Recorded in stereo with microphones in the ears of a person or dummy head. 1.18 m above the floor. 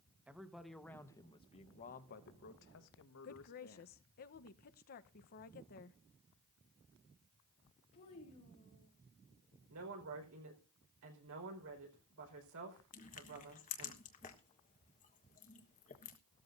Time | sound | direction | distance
0.3 | a man speaking | 10° right (ahead or behind) | 1.4 m
3.2 | a woman speaking | 45° left (ahead or behind) | 1.0 m
7.9 | a child speaking | 30° left (ahead or behind) | 5.5 m
9.7 | a woman speaking | 75° right (ahead or behind) | 4.5 m
12.9 | crushing | 35° left (ahead or behind) | 1.4 m